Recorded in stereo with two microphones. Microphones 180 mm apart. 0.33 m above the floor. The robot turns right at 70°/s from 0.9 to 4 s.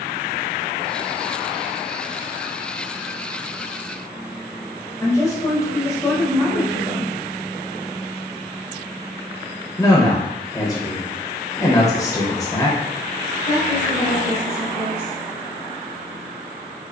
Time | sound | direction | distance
5.0 | a woman speaking | 20° left (ahead or behind) | 1.8 m
9.8 | a man speaking | 20° left (ahead or behind) | 0.8 m
13.5 | a woman speaking | 30° left (ahead or behind) | 1.3 m